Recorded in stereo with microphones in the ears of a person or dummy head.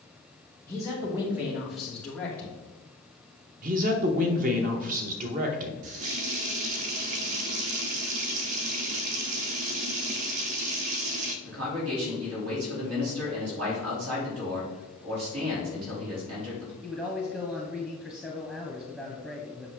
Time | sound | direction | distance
0.7 | a man speaking | 20° right (ahead or behind) | 2.5 m
3.6 | a man speaking | 50° right (ahead or behind) | 1.2 m
5.8 | a running tap | 40° right (ahead or behind) | 0.6 m
11.4 | a man speaking | 90° right | 3 m
16.8 | a man speaking | 5° right (ahead or behind) | 0.9 m